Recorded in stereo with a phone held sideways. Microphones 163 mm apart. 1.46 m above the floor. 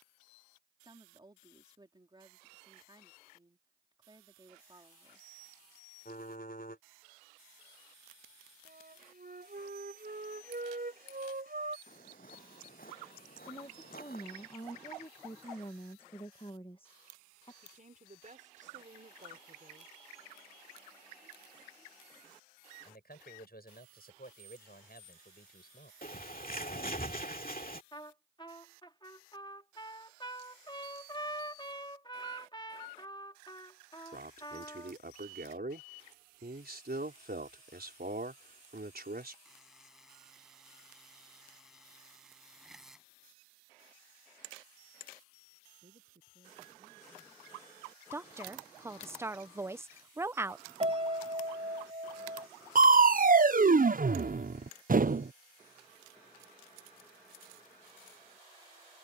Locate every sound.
0.8 s a woman speaking: 25° right (ahead or behind)
6.0 s typing on a keyboard: 65° left (ahead or behind)
8.7 s a flute: 65° right (ahead or behind)
11.9 s footsteps: 55° left (ahead or behind); by 14.5 s 70° left (ahead or behind)
13.5 s a woman speaking: 35° left (ahead or behind)
17.6 s a woman speaking: 50° right (ahead or behind)
22.9 s a man speaking: 70° left (ahead or behind)
26.0 s a bird: 65° left (ahead or behind)
27.9 s a trumpet: 30° left (ahead or behind)
34.1 s a man speaking: 75° right (ahead or behind)
39.5 s a buzzer: 5° right (ahead or behind)
45.8 s a woman speaking: 55° right (ahead or behind)
48.1 s a woman speaking: 15° right (ahead or behind)
50.8 s a piano: 35° right (ahead or behind)
52.8 s crushing: 60° right (ahead or behind)